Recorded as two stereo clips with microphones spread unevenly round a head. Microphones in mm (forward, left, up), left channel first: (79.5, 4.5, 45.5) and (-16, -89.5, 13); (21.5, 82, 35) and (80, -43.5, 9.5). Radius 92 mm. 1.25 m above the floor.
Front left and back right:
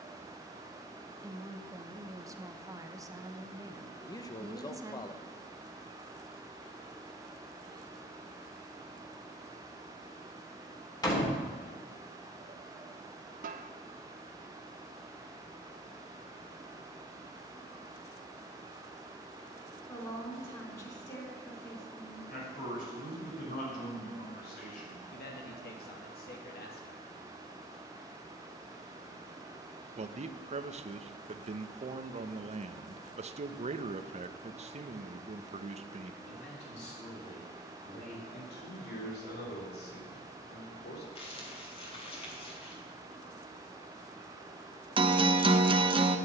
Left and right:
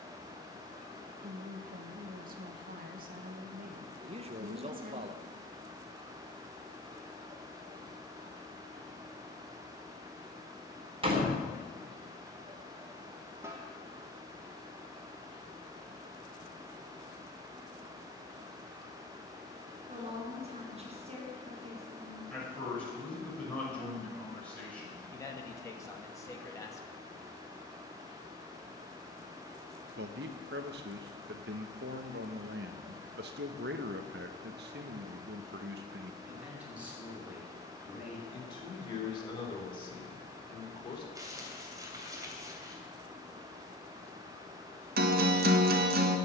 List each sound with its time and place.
1.2 s a woman speaking: 75° right, 1.4 m
4.0 s a man speaking: 20° right, 1.0 m
11.0 s a door slam: 15° right, 3.5 m
13.4 s a snare drum: 140° right, 0.9 m
19.9 s a woman speaking: 20° right, 4.5 m
22.3 s a man speaking: 35° left, 6.5 m
25.1 s a man speaking: 45° left, 2 m
30.0 s a man speaking: 95° right, 0.9 m
36.2 s a man speaking: 15° left, 6.5 m
38.3 s a man speaking: 60° left, 3.5 m
41.1 s crumpling: straight ahead, 3 m
45.0 s a guitar: 85° right, 1.2 m